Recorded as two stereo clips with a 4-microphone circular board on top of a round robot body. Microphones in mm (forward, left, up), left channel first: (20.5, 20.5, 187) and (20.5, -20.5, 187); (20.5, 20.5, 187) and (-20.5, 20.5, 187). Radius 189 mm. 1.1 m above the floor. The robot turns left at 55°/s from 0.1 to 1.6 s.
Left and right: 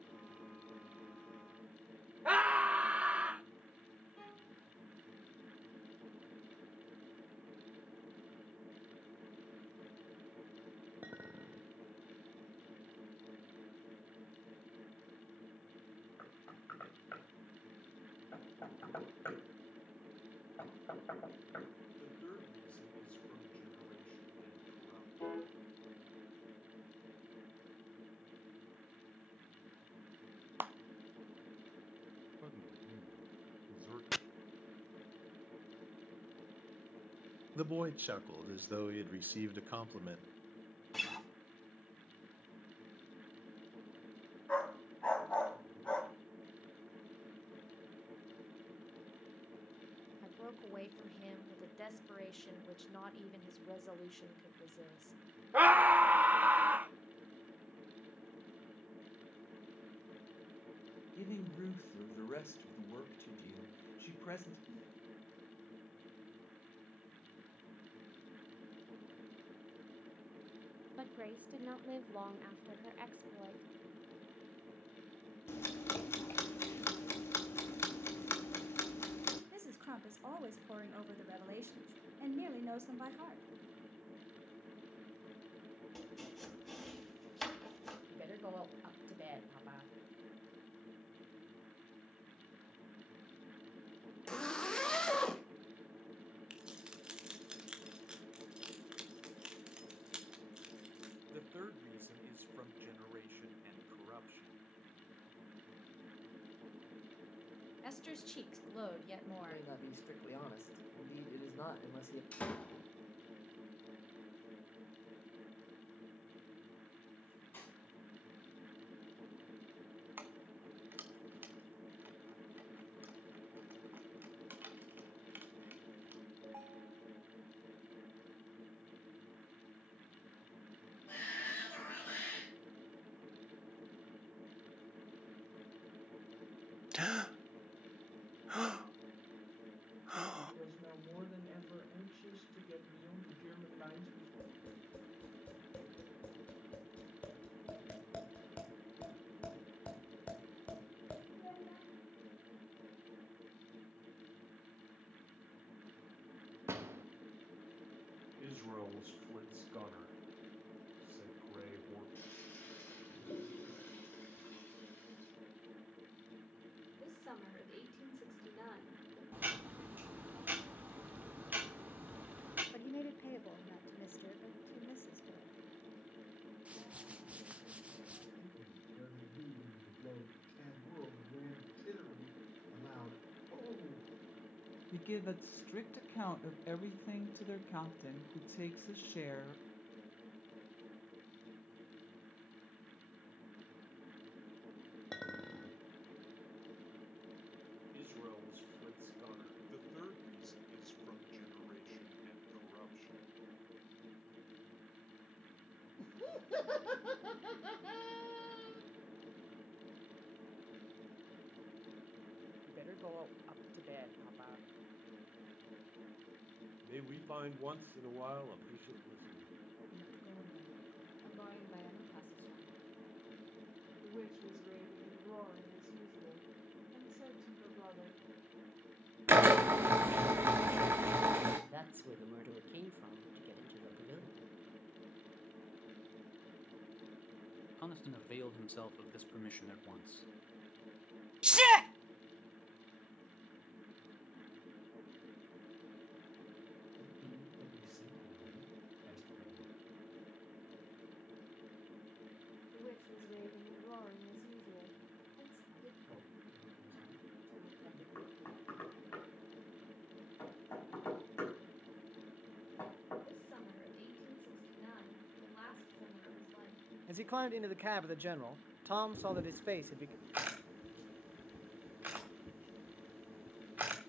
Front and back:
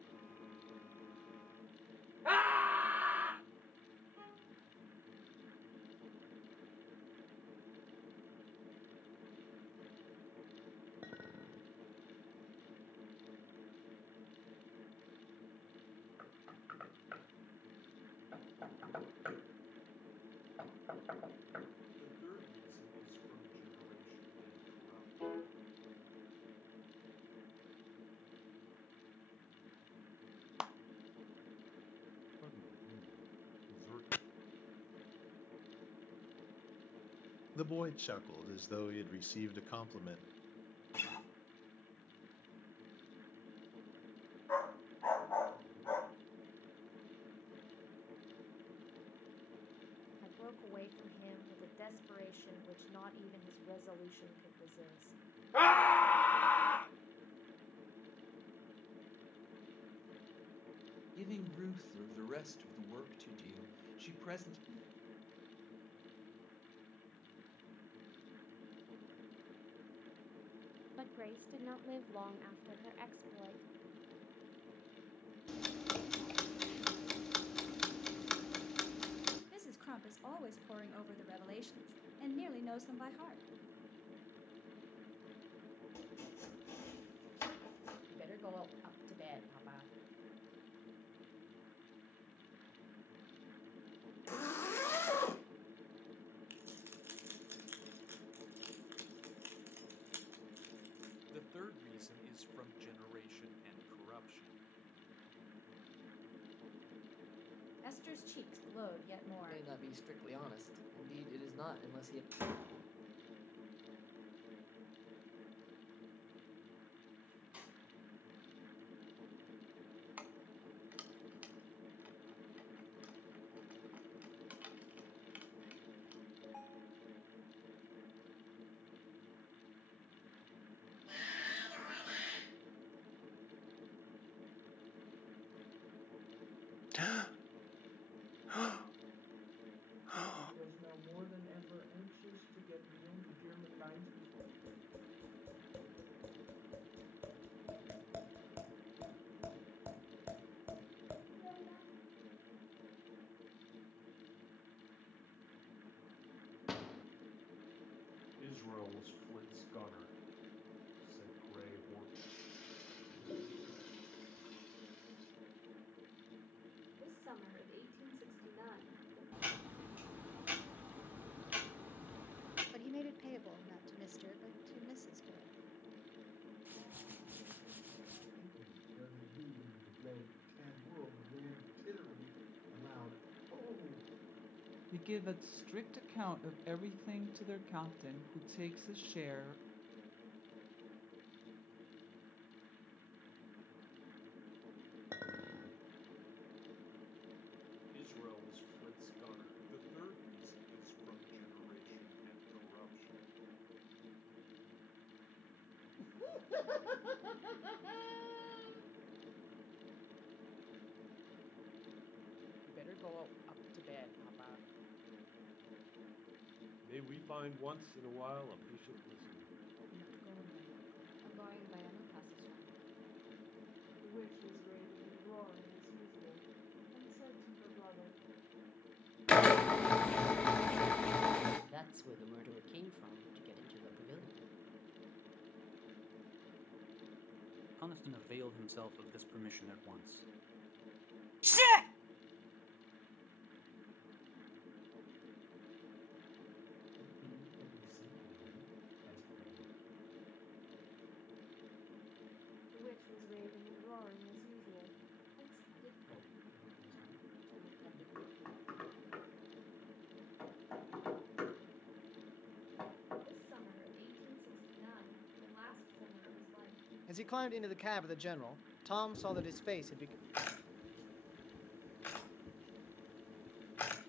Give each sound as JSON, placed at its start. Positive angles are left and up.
{"t": 2.2, "sound": "a scream", "azimuth_deg": -145, "distance_m": 0.6}
{"t": 4.2, "sound": "a violin", "azimuth_deg": 170, "distance_m": 0.6}
{"t": 11.0, "sound": "a clink", "azimuth_deg": -135, "distance_m": 0.5}
{"t": 16.2, "sound": "knocking", "azimuth_deg": 120, "distance_m": 7.5}
{"t": 22.0, "sound": "a man speaking", "azimuth_deg": 35, "distance_m": 4.5}
{"t": 25.2, "sound": "a piano", "azimuth_deg": 110, "distance_m": 5.0}
{"t": 30.6, "sound": "a clap", "azimuth_deg": -115, "distance_m": 0.9}
{"t": 32.4, "sound": "a man speaking", "azimuth_deg": -35, "distance_m": 0.8}
{"t": 34.1, "sound": "chopping", "azimuth_deg": 0, "distance_m": 0.5}
{"t": 37.5, "sound": "a man speaking", "azimuth_deg": -50, "distance_m": 0.7}
{"t": 40.9, "sound": "a guitar", "azimuth_deg": 0, "distance_m": 1.3}
{"t": 44.5, "sound": "a dog barking", "azimuth_deg": 30, "distance_m": 3.0}
{"t": 50.2, "sound": "a woman speaking", "azimuth_deg": 5, "distance_m": 1.4}
{"t": 55.5, "sound": "a scream", "azimuth_deg": -45, "distance_m": 1.1}
{"t": 61.1, "sound": "a woman speaking", "azimuth_deg": 85, "distance_m": 1.9}
{"t": 64.7, "sound": "a snare drum", "azimuth_deg": -100, "distance_m": 0.7}
{"t": 71.0, "sound": "a woman speaking", "azimuth_deg": -140, "distance_m": 0.9}
{"t": 75.5, "sound": "ticking", "azimuth_deg": 80, "distance_m": 0.9}
{"t": 79.5, "sound": "a woman speaking", "azimuth_deg": -95, "distance_m": 1.5}
{"t": 86.0, "sound": "chopping", "azimuth_deg": 5, "distance_m": 3.5}
{"t": 88.1, "sound": "a woman speaking", "azimuth_deg": -130, "distance_m": 1.7}
{"t": 94.3, "sound": "a zipper", "azimuth_deg": 20, "distance_m": 1.2}
{"t": 96.5, "sound": "keys jangling", "azimuth_deg": -160, "distance_m": 1.2}
{"t": 101.3, "sound": "a man speaking", "azimuth_deg": -110, "distance_m": 1.3}
{"t": 107.8, "sound": "a woman speaking", "azimuth_deg": 10, "distance_m": 1.8}
{"t": 109.4, "sound": "a man speaking", "azimuth_deg": 85, "distance_m": 1.9}
{"t": 112.3, "sound": "a door slam", "azimuth_deg": 150, "distance_m": 0.7}
{"t": 117.2, "sound": "cutlery clinking", "azimuth_deg": 120, "distance_m": 7.0}
{"t": 120.2, "sound": "keys jangling", "azimuth_deg": -130, "distance_m": 0.9}
{"t": 126.4, "sound": "a ringtone", "azimuth_deg": -95, "distance_m": 2.0}
{"t": 131.1, "sound": "a shout", "azimuth_deg": 100, "distance_m": 6.0}
{"t": 136.9, "sound": "a gasp", "azimuth_deg": -35, "distance_m": 0.8}
{"t": 140.4, "sound": "a woman speaking", "azimuth_deg": 175, "distance_m": 4.0}
{"t": 144.4, "sound": "tapping", "azimuth_deg": 150, "distance_m": 1.9}
{"t": 151.3, "sound": "a child speaking", "azimuth_deg": 65, "distance_m": 5.0}
{"t": 156.7, "sound": "a door slam", "azimuth_deg": -95, "distance_m": 0.8}
{"t": 158.4, "sound": "a man speaking", "azimuth_deg": -50, "distance_m": 2.0}
{"t": 162.2, "sound": "a toilet flushing", "azimuth_deg": 70, "distance_m": 5.0}
{"t": 167.0, "sound": "a woman speaking", "azimuth_deg": 170, "distance_m": 4.5}
{"t": 169.3, "sound": "ticking", "azimuth_deg": -130, "distance_m": 2.5}
{"t": 172.7, "sound": "a woman speaking", "azimuth_deg": 85, "distance_m": 0.9}
{"t": 176.7, "sound": "a whoosh", "azimuth_deg": -145, "distance_m": 1.4}
{"t": 178.4, "sound": "a man speaking", "azimuth_deg": 140, "distance_m": 5.0}
{"t": 184.9, "sound": "a woman speaking", "azimuth_deg": 125, "distance_m": 1.1}
{"t": 195.1, "sound": "a clink", "azimuth_deg": 170, "distance_m": 1.2}
{"t": 197.9, "sound": "a man speaking", "azimuth_deg": -70, "distance_m": 3.0}
{"t": 199.7, "sound": "a man speaking", "azimuth_deg": 10, "distance_m": 1.9}
{"t": 206.0, "sound": "laughter", "azimuth_deg": 30, "distance_m": 1.6}
{"t": 212.7, "sound": "a woman speaking", "azimuth_deg": -65, "distance_m": 0.9}
{"t": 216.8, "sound": "a man speaking", "azimuth_deg": -125, "distance_m": 1.4}
{"t": 219.9, "sound": "a woman speaking", "azimuth_deg": 130, "distance_m": 2.5}
{"t": 224.0, "sound": "a woman speaking", "azimuth_deg": -20, "distance_m": 1.8}
{"t": 229.3, "sound": "a drill", "azimuth_deg": -65, "distance_m": 0.9}
{"t": 231.7, "sound": "a woman speaking", "azimuth_deg": -120, "distance_m": 1.6}
{"t": 237.8, "sound": "a man speaking", "azimuth_deg": 145, "distance_m": 0.6}
{"t": 241.4, "sound": "a shout", "azimuth_deg": -155, "distance_m": 0.7}
{"t": 247.0, "sound": "a man speaking", "azimuth_deg": -10, "distance_m": 2.5}
{"t": 252.7, "sound": "a woman speaking", "azimuth_deg": 65, "distance_m": 1.3}
{"t": 255.7, "sound": "a man speaking", "azimuth_deg": -55, "distance_m": 3.5}
{"t": 258.1, "sound": "knocking", "azimuth_deg": 80, "distance_m": 5.5}
{"t": 263.2, "sound": "a woman speaking", "azimuth_deg": 145, "distance_m": 4.5}
{"t": 267.1, "sound": "a man speaking", "azimuth_deg": -70, "distance_m": 0.7}
{"t": 269.1, "sound": "a camera shutter", "azimuth_deg": -50, "distance_m": 0.8}